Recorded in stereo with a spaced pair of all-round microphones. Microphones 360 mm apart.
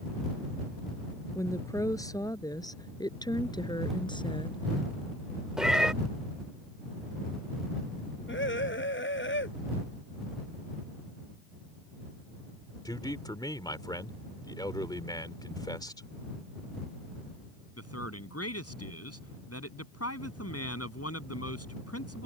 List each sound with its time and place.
1.4 s a woman speaking: 10° left (ahead or behind); by 4.6 s 15° left (ahead or behind)
5.6 s a cat meowing: centre (ahead or behind)
8.3 s a scream: 30° left (ahead or behind)
12.8 s a man speaking: 10° left (ahead or behind)
17.8 s a man speaking: 40° left (ahead or behind)